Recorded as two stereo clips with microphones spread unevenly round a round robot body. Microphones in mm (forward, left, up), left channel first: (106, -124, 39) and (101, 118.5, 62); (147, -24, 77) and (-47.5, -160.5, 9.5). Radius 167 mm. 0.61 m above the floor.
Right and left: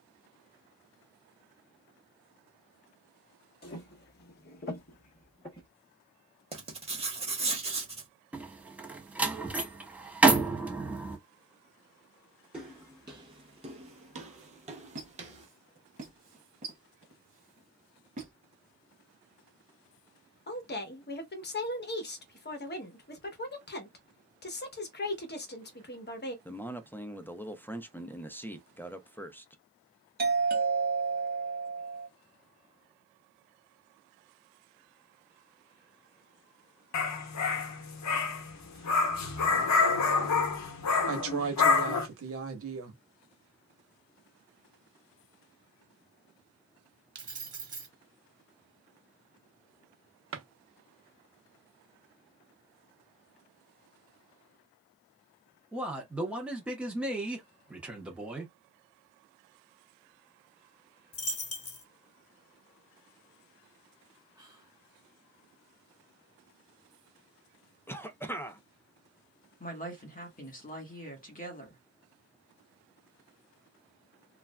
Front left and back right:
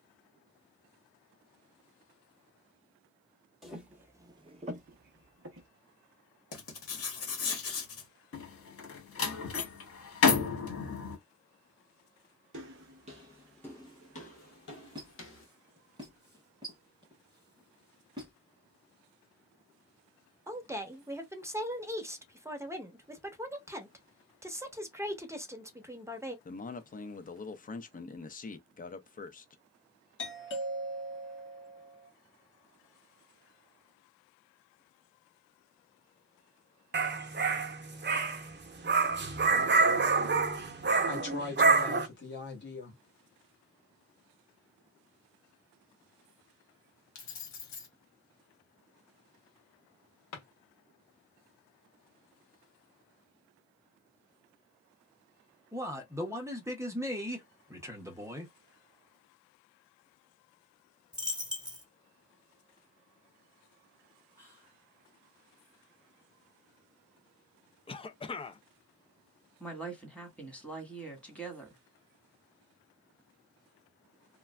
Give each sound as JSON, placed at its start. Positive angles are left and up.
{"t": 3.6, "sound": "footsteps", "azimuth_deg": -45, "distance_m": 1.0}
{"t": 6.5, "sound": "writing", "azimuth_deg": 30, "distance_m": 1.3}
{"t": 8.3, "sound": "a door slam", "azimuth_deg": 5, "distance_m": 1.2}
{"t": 12.5, "sound": "footsteps", "azimuth_deg": 170, "distance_m": 0.7}
{"t": 14.9, "sound": "a squeak", "azimuth_deg": 125, "distance_m": 0.5}
{"t": 20.5, "sound": "a woman speaking", "azimuth_deg": -90, "distance_m": 0.9}
{"t": 26.4, "sound": "a man speaking", "azimuth_deg": -25, "distance_m": 0.6}
{"t": 30.2, "sound": "a doorbell", "azimuth_deg": 65, "distance_m": 1.7}
{"t": 36.9, "sound": "a dog barking", "azimuth_deg": -100, "distance_m": 0.7}
{"t": 41.1, "sound": "a woman speaking", "azimuth_deg": 85, "distance_m": 1.2}
{"t": 47.1, "sound": "keys jangling", "azimuth_deg": 45, "distance_m": 1.4}
{"t": 50.3, "sound": "a drawer", "azimuth_deg": 55, "distance_m": 0.9}
{"t": 55.7, "sound": "a man speaking", "azimuth_deg": 180, "distance_m": 0.8}
{"t": 61.1, "sound": "a dropped coin", "azimuth_deg": -60, "distance_m": 1.0}
{"t": 64.3, "sound": "whispering", "azimuth_deg": 165, "distance_m": 1.2}
{"t": 67.9, "sound": "a cough", "azimuth_deg": -45, "distance_m": 0.5}
{"t": 69.6, "sound": "a woman speaking", "azimuth_deg": -65, "distance_m": 1.4}